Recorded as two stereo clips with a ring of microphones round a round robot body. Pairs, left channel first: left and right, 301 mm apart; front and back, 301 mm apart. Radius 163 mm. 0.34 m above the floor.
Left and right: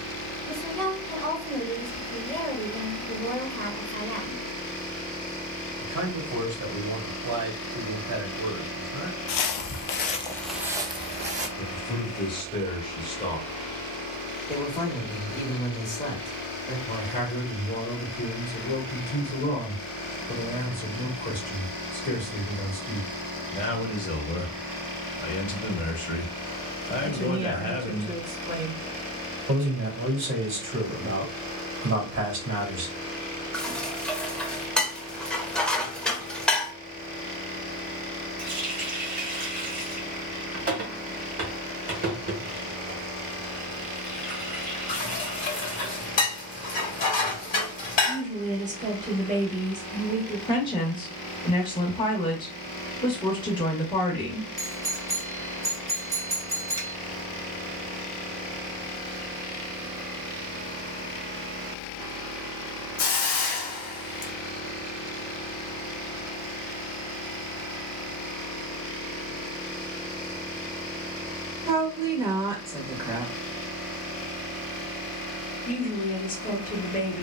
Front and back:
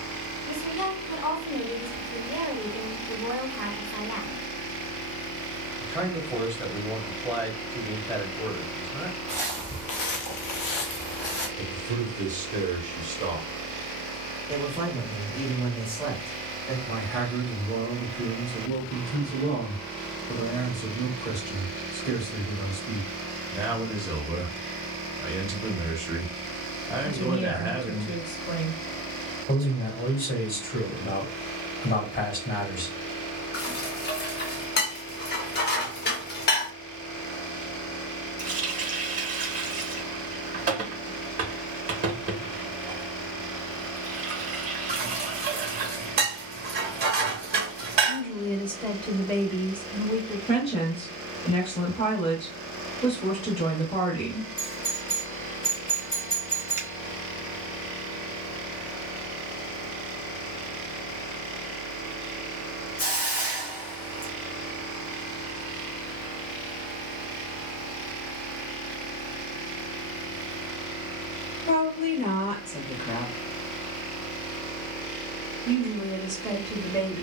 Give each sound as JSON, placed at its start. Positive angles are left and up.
{"t": 0.5, "sound": "a woman speaking", "azimuth_deg": 5, "distance_m": 1.3}
{"t": 5.8, "sound": "a man speaking", "azimuth_deg": -80, "distance_m": 1.4}
{"t": 9.3, "sound": "footsteps", "azimuth_deg": 85, "distance_m": 0.6}
{"t": 11.6, "sound": "a man speaking", "azimuth_deg": 145, "distance_m": 1.0}
{"t": 14.5, "sound": "a man speaking", "azimuth_deg": 35, "distance_m": 1.1}
{"t": 16.9, "sound": "a man speaking", "azimuth_deg": 70, "distance_m": 1.2}
{"t": 23.5, "sound": "a man speaking", "azimuth_deg": 110, "distance_m": 0.9}
{"t": 27.0, "sound": "a woman speaking", "azimuth_deg": -30, "distance_m": 1.7}
{"t": 29.5, "sound": "a man speaking", "azimuth_deg": -55, "distance_m": 1.4}
{"t": 33.5, "sound": "dishes clattering", "azimuth_deg": 5, "distance_m": 0.6}
{"t": 38.4, "sound": "a running tap", "azimuth_deg": -135, "distance_m": 0.9}
{"t": 44.9, "sound": "dishes clattering", "azimuth_deg": 140, "distance_m": 1.0}
{"t": 48.1, "sound": "a woman speaking", "azimuth_deg": -80, "distance_m": 0.9}
{"t": 50.5, "sound": "a woman speaking", "azimuth_deg": 40, "distance_m": 0.9}
{"t": 54.6, "sound": "a doorbell", "azimuth_deg": -50, "distance_m": 1.9}
{"t": 56.8, "sound": "a finger snap", "azimuth_deg": -145, "distance_m": 1.0}
{"t": 63.0, "sound": "a hiss", "azimuth_deg": 60, "distance_m": 0.8}
{"t": 71.7, "sound": "a woman speaking", "azimuth_deg": -25, "distance_m": 0.9}
{"t": 75.7, "sound": "a woman speaking", "azimuth_deg": 65, "distance_m": 1.1}